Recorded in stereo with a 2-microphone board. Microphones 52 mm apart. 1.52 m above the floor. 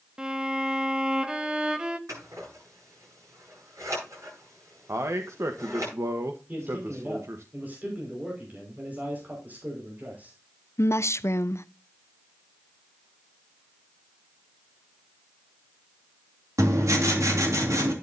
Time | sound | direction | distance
0.2 | a violin | 15° right (ahead or behind) | 0.8 m
2.1 | scissors | 85° right | 10 m
4.9 | a man speaking | 70° right (ahead or behind) | 1.2 m
6.5 | a man speaking | 35° right (ahead or behind) | 5.5 m
10.8 | a woman speaking | 60° left (ahead or behind) | 0.6 m
16.6 | writing | 80° right | 3 m